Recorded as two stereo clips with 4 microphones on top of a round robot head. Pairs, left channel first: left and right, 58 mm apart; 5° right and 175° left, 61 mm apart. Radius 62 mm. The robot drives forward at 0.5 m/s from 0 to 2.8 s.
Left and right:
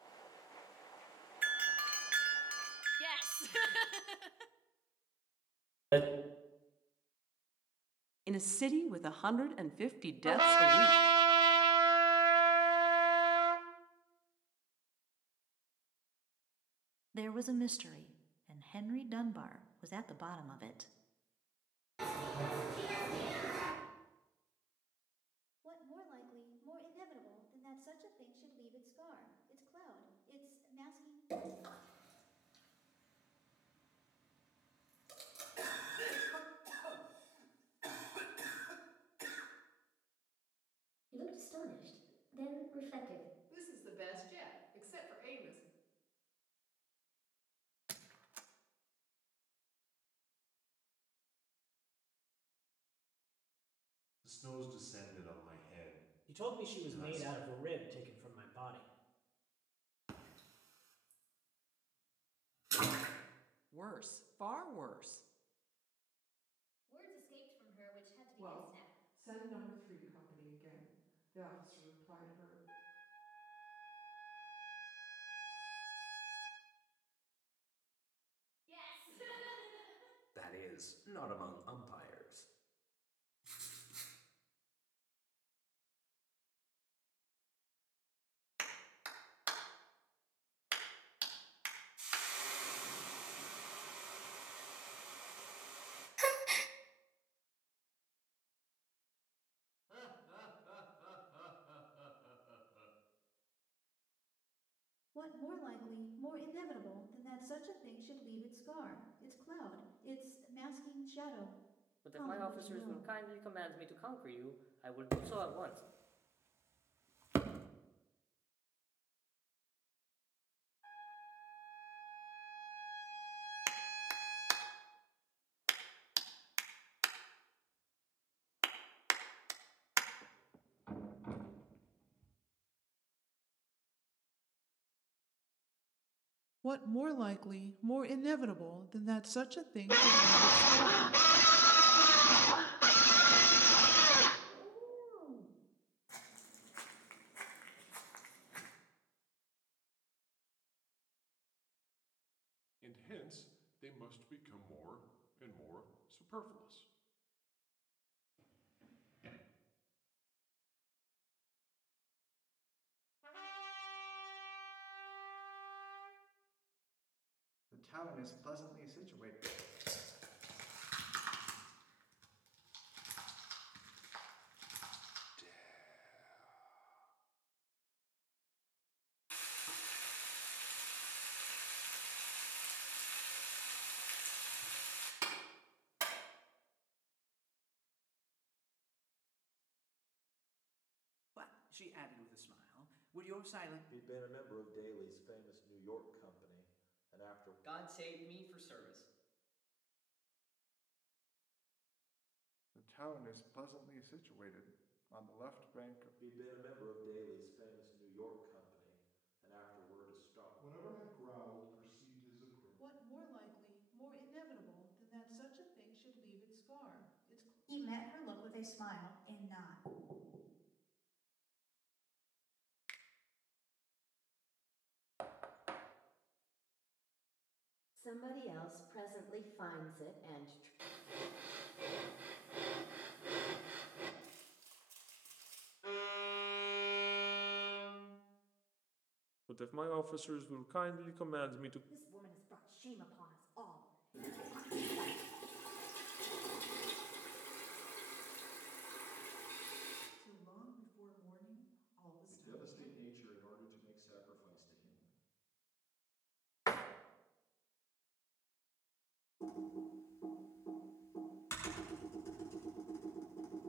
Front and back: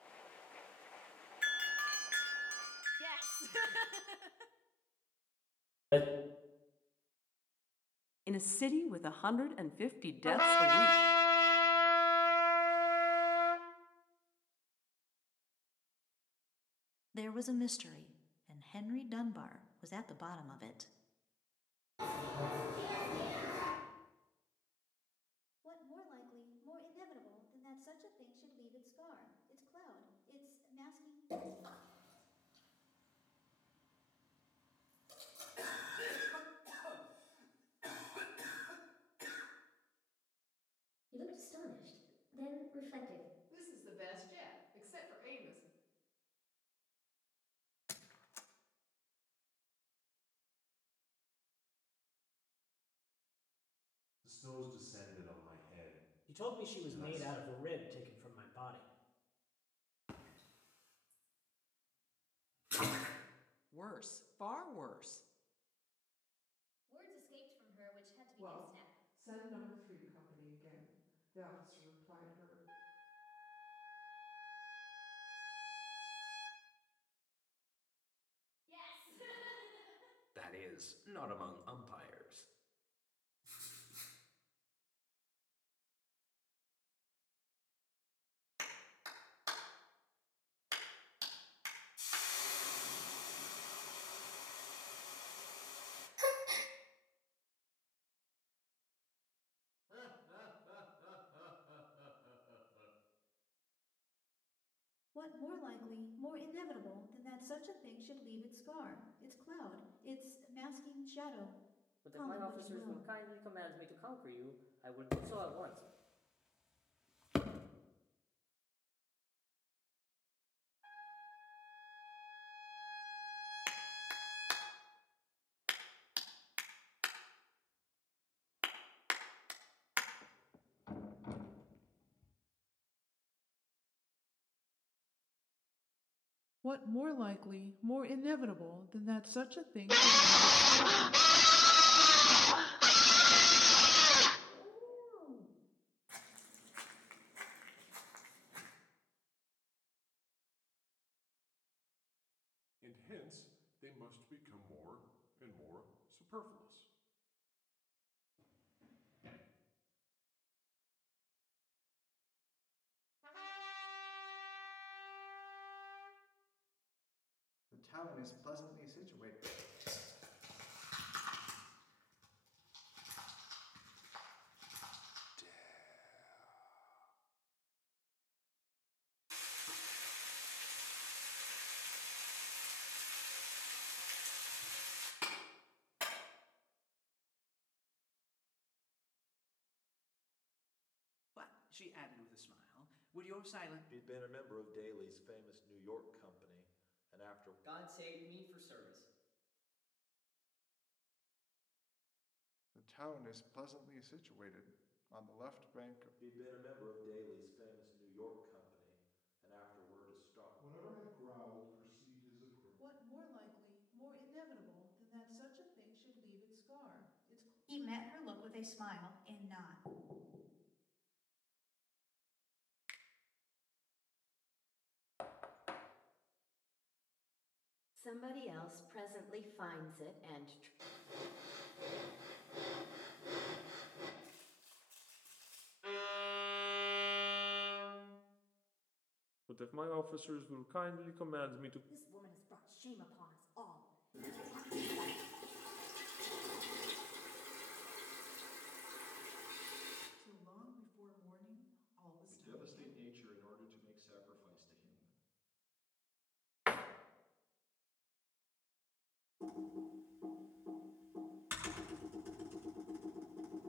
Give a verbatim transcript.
Yes. In a city with one hundred fifty deaths a week. There was a mystery, and Henry Dunbar was at the bottom of it. What more likely, more inevitable than that such a thing should leave its scar, its cloud, its masking... He looked astonished, then reflected. This is the best yet, except for Amos. The snow's descended on my head. You told me she was made out of a rib taken from my body. Worse, far worse. Words escaped from her which had to be well, snapped. Send number three company again. The officer replied her. Yes! That is, not among umpires. What more likely, more inevitable than that such a thing should leave its scar, its cloud, its masking shadow. But if my officers will kindly command me to conquer you, I will do so at once. What more likely, more inevitable than that such a thing should happen? And hence, they must become more and more superfluous. The town is pleasantly situated. But, she added with a smile, would your silent... He'd been a member of Daly's famous New York company. And after God saved me for service. The town is pleasantly situated on the left bank of... He'd been a member of Daly's famous New York company, and afterward a stop. Whatever had growled perceived his approval. What more likely, more inevitable than that such a thing should leave its scar? Its... He met her look with a smile and nod. Somebody else presently finds it and... But if my officers will kindly command me to... This woman has brought shame upon us all. Till long before morning, all was done. We devastate nature in order to make sacrifice to him.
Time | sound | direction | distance
1.4 | a doorbell | 125° right | 1.2 m
3.0 | laughter | 175° left | 0.8 m
5.9 | hammering | 125° right | 1.8 m
8.3 | a woman speaking | 25° right | 0.6 m
10.2 | a trumpet | 60° right | 0.5 m
17.1 | a woman speaking | 75° right | 0.8 m
22.0 | a bell | straight behind | 4 m
25.6 | a woman speaking | 45° right | 2.5 m
31.3 | dripping | 170° right | 6 m
35.6 | a cough | 125° right | 5.5 m
41.1 | a woman speaking | 160° right | 7.5 m
43.5 | a woman speaking | 140° right | 7 m
47.9 | a squeak | 40° right | 0.7 m
54.2 | a man speaking | straight behind | 3.5 m
56.3 | a man speaking | 45° right | 1.7 m
60.1 | a splash | 115° right | 2.5 m
63.7 | a woman speaking | 60° right | 0.9 m
66.9 | a woman speaking | 150° left | 7 m
68.4 | a woman speaking | 145° right | 4.5 m
72.7 | a trumpet | 140° left | 6 m
78.7 | laughter | 150° right | 7.5 m
80.3 | a man speaking | 110° left | 1.6 m
83.4 | writing | 170° right | 4.5 m
88.6 | a clap | 150° right | 3 m
92.0 | frying | 10° right | 1.5 m
96.2 | a gasp | straight behind | 0.7 m
99.9 | laughter | 165° right | 6.5 m
105.2 | a woman speaking | 50° left | 2 m
112.0 | a man speaking | 150° right | 1.5 m
115.1 | hammering | 105° right | 1.1 m
120.8 | a trumpet | 135° left | 5.5 m
123.7 | a clap | 120° right | 0.9 m
130.2 | a thud | 15° left | 0.9 m
136.6 | a woman speaking | 170° right | 0.7 m
139.9 | a scream | 90° left | 0.8 m
144.5 | a cat meowing | 70° right | 1.5 m
146.1 | footsteps | 115° left | 2 m
152.8 | a man speaking | 160° left | 1.6 m
158.4 | a drawer | 165° right | 6.5 m
163.2 | a trumpet | 140° left | 4.5 m
167.7 | a man speaking | 5° right | 3.5 m
169.4 | tearing paper | 140° right | 3 m
175.4 | whispering | 20° left | 1.2 m
179.3 | frying | 150° left | 3 m
185.2 | a clap | 120° right | 4 m
191.4 | a man speaking | 75° right | 1.3 m
193.9 | a man speaking | 75° left | 1.8 m
197.6 | a man speaking | 165° left | 3.5 m
202.8 | a man speaking | 70° left | 1.1 m
206.2 | a man speaking | 110° right | 4.5 m
210.6 | a man speaking | 160° right | 5.5 m
212.8 | a woman speaking | 160° left | 4.5 m
217.7 | a woman speaking | 115° left | 5 m
219.8 | knocking | 100° right | 2.5 m
222.9 | a finger snap | 140° left | 1.0 m
225.2 | knocking | 50° right | 0.7 m
228.0 | a woman speaking | 90° left | 1.7 m
230.8 | breathing | 150° right | 1.6 m
234.2 | crumpling | 125° right | 7 m
235.8 | a violin | 110° left | 5 m
239.5 | a man speaking | 175° right | 0.7 m
241.9 | a woman speaking | 10° left | 1.5 m
244.1 | a toilet flushing | 140° left | 2.5 m
250.2 | a woman speaking | 120° left | 5 m
252.3 | a man speaking | 115° left | 7.5 m
256.7 | a door slam | 110° left | 1.1 m
259.4 | typing on a keyboard | 130° left | 5.5 m